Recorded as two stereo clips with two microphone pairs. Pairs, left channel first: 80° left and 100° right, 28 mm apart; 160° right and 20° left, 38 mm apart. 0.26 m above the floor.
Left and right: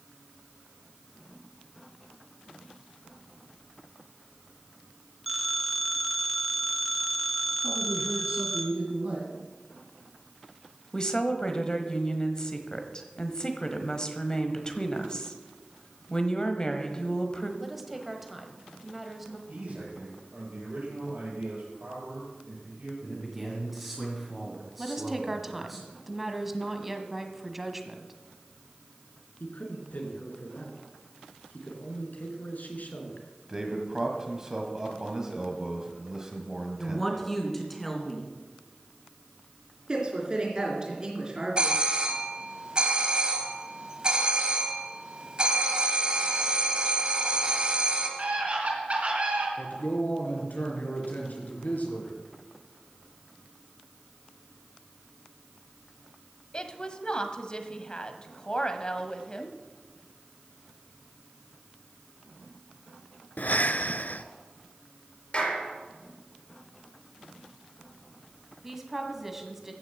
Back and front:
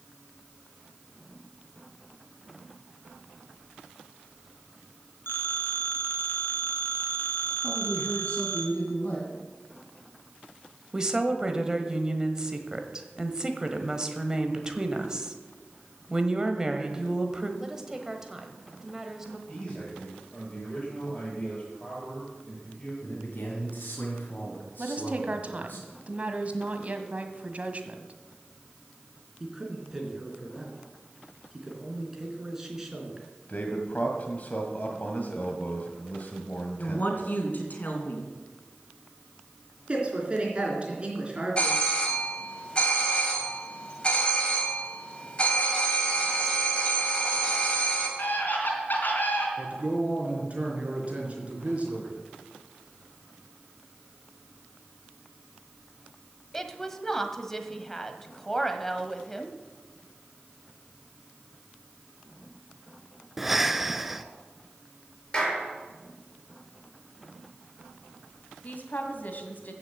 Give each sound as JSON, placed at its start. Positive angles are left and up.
{"t": 5.3, "sound": "a phone ringing", "azimuth_deg": 175, "distance_m": 2.5}
{"t": 7.6, "sound": "a man speaking", "azimuth_deg": -120, "distance_m": 2.0}
{"t": 10.9, "sound": "a woman speaking", "azimuth_deg": 65, "distance_m": 1.4}
{"t": 17.6, "sound": "a woman speaking", "azimuth_deg": -25, "distance_m": 1.5}
{"t": 19.5, "sound": "a man speaking", "azimuth_deg": -100, "distance_m": 7.0}
{"t": 23.0, "sound": "a man speaking", "azimuth_deg": 170, "distance_m": 2.5}
{"t": 24.8, "sound": "a woman speaking", "azimuth_deg": -20, "distance_m": 1.4}
{"t": 29.4, "sound": "a man speaking", "azimuth_deg": 95, "distance_m": 3.0}
{"t": 33.5, "sound": "a man speaking", "azimuth_deg": -160, "distance_m": 1.7}
{"t": 36.8, "sound": "a woman speaking", "azimuth_deg": 165, "distance_m": 3.0}
{"t": 39.9, "sound": "a woman speaking", "azimuth_deg": -40, "distance_m": 3.5}
{"t": 41.6, "sound": "a doorbell", "azimuth_deg": -125, "distance_m": 2.0}
{"t": 48.2, "sound": "a scream", "azimuth_deg": -135, "distance_m": 3.5}
{"t": 49.6, "sound": "a man speaking", "azimuth_deg": 70, "distance_m": 4.0}
{"t": 56.5, "sound": "a woman speaking", "azimuth_deg": 120, "distance_m": 1.3}
{"t": 63.4, "sound": "breathing", "azimuth_deg": 105, "distance_m": 0.6}
{"t": 65.3, "sound": "a clap", "azimuth_deg": 130, "distance_m": 5.0}
{"t": 68.6, "sound": "a woman speaking", "azimuth_deg": -175, "distance_m": 2.0}